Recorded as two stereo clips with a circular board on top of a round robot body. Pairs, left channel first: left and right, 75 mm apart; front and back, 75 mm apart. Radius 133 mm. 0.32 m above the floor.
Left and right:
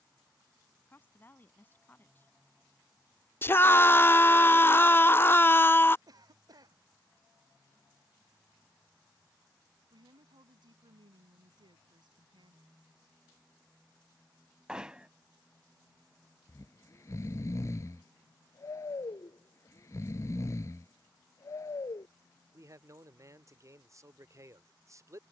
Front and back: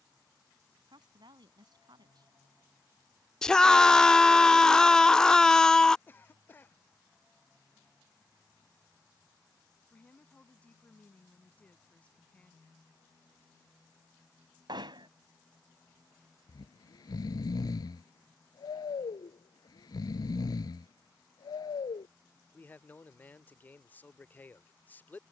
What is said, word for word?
Across the valley at Nest Cottage. For him it held a deeper meaning than it did for his companion. We have known a man to gain the sobriquet of Split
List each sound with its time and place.
0.9 s a woman speaking: 155° left
3.4 s a scream: 70° left
6.1 s a cough: 60° right
9.9 s a woman speaking: 75° right
14.7 s hammering: 170° right
16.5 s snoring: 35° left
22.5 s a man speaking: 60° right